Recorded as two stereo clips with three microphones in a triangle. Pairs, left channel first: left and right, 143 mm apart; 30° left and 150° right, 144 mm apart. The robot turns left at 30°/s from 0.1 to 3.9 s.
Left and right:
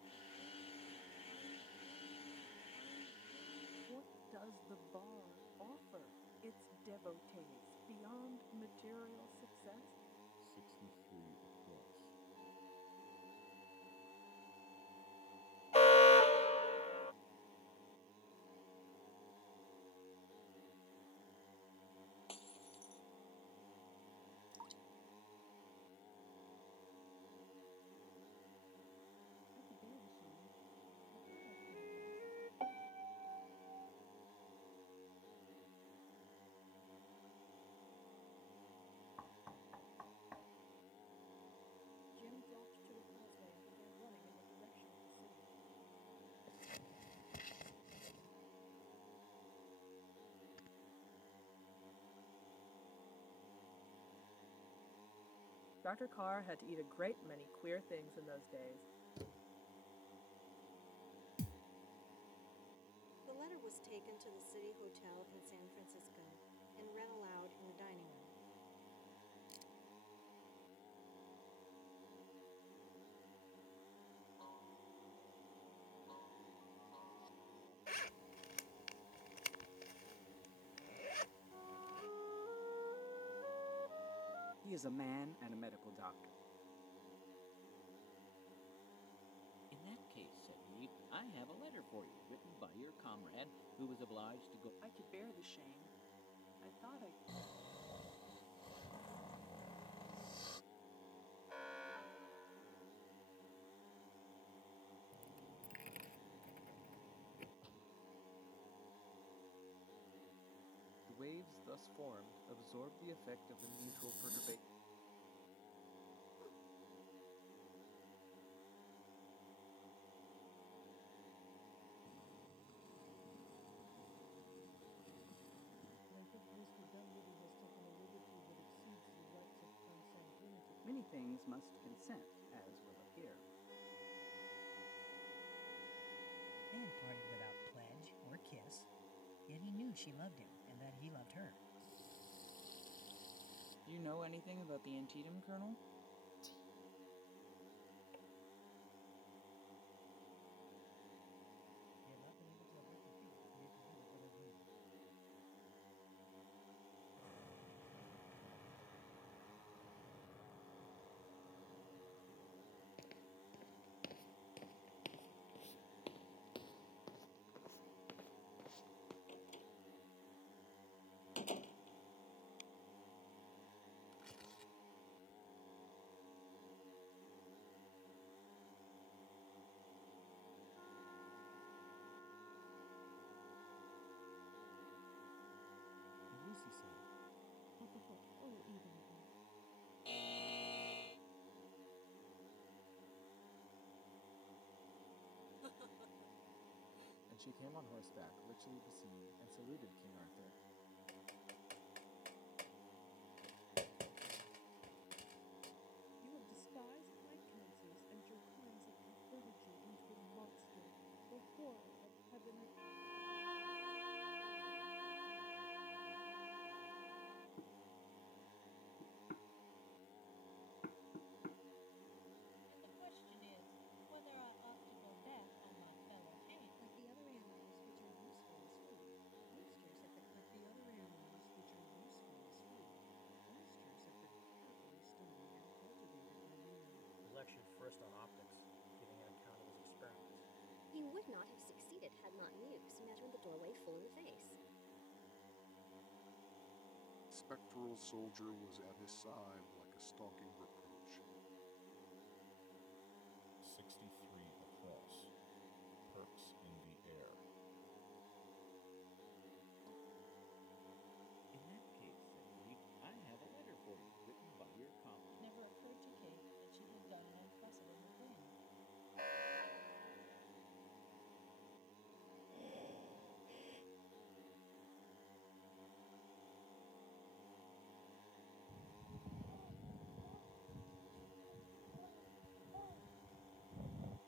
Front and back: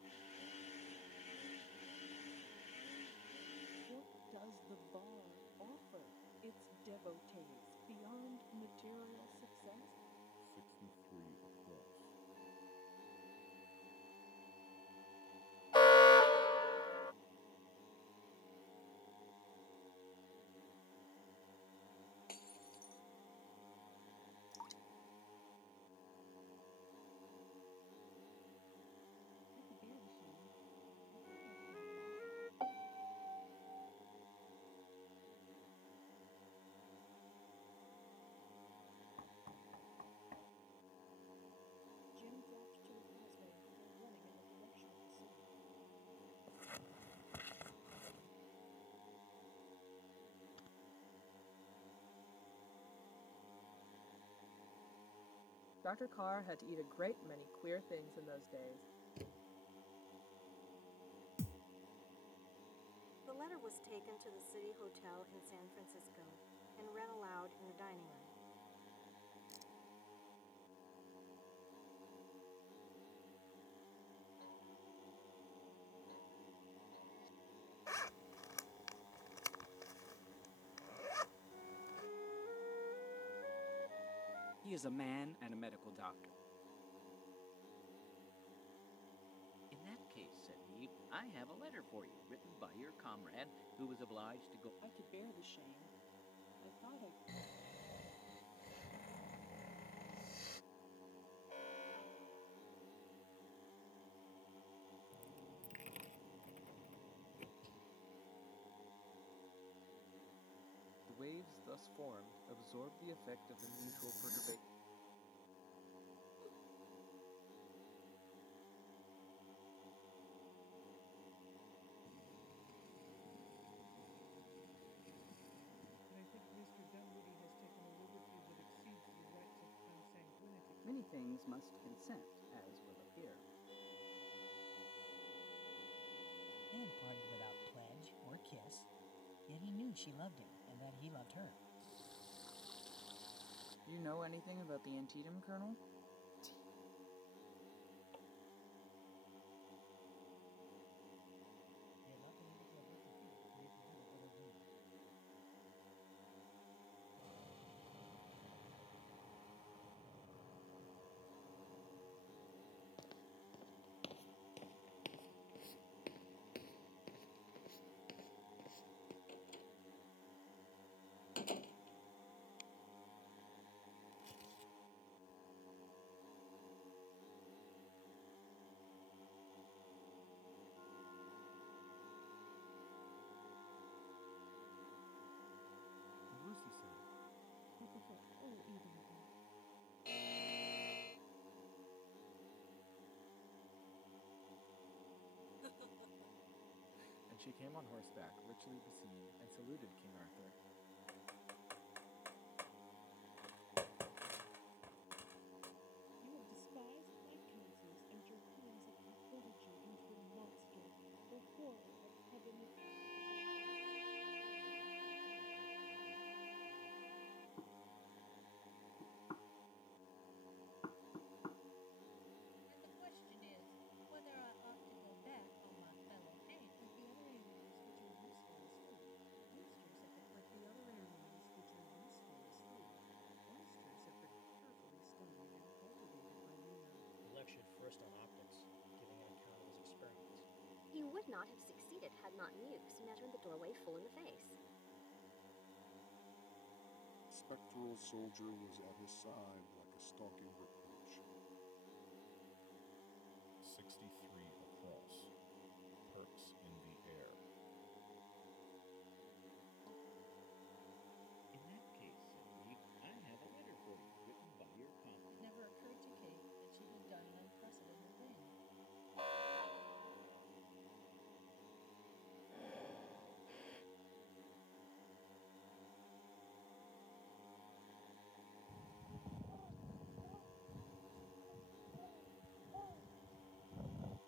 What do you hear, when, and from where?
3.9 s a woman speaking: 160° right
10.4 s a man speaking: 75° right
12.3 s a flute: 140° right
15.7 s an alarm: 75° left
22.3 s breaking glass: 40° left
24.5 s dripping: 40° right
29.6 s a woman speaking: 20° left
31.2 s a flute: 60° right
32.6 s a piano: 100° right
39.2 s knocking: 175° right
42.1 s a woman speaking: 170° left
46.5 s scissors: 105° left
50.6 s snoring: 80° left
55.8 s a woman speaking: 35° left
59.2 s a thud: 155° right
61.4 s a thud: 75° right
63.3 s a woman speaking: 75° right
69.5 s a crack: 80° right
74.4 s a chime: 30° left
77.9 s a zipper: 100° left
81.5 s a flute: 150° right
84.6 s a man speaking: 55° right
89.7 s a man speaking: 125° left
94.8 s a woman speaking: 5° right
97.3 s snoring: 35° left
101.5 s an alarm: 5° right
105.1 s a dropped coin: 115° right
107.6 s a gunshot: 170° right
111.1 s a man speaking: 120° right
113.6 s a zipper: 35° right
116.4 s a whoosh: 160° left
122.0 s boiling: 35° left
126.1 s a woman speaking: 30° left
130.8 s a man speaking: 45° left
133.7 s a violin: 20° right
136.7 s a man speaking: 80° left
141.8 s a running tap: 115° left
143.9 s a woman speaking: 100° right
146.4 s whispering: 65° left
148.1 s tapping: 75° left
152.1 s a man speaking: 65° left
157.2 s an explosion: 165° left
163.0 s footsteps: 90° left; by 169.2 s straight ahead
169.3 s a door slam: 55° left
174.1 s tearing paper: 175° left
180.8 s a trumpet: 160° left
186.3 s a man speaking: 70° right
187.8 s a woman speaking: 135° right
190.1 s a buzzer: 40° left
195.6 s laughter: 135° right
197.3 s a man speaking: 80° right
201.1 s typing on a keyboard: 75° right
206.2 s a woman speaking: 165° left
212.8 s a violin: 170° right
217.6 s knocking: 90° left
222.7 s a woman speaking: 50° left
226.8 s a woman speaking: 5° right
230.3 s a woman speaking: 105° left
237.2 s a man speaking: 15° left
240.9 s a woman speaking: 70° right
247.3 s a man speaking: 5° left
253.6 s a man speaking: 125° right
259.9 s a guitar: 25° right
261.5 s a man speaking: 15° left
265.3 s a woman speaking: 130° right
269.2 s an alarm: 100° right
272.5 s breathing: 50° right
278.7 s a bird: 95° right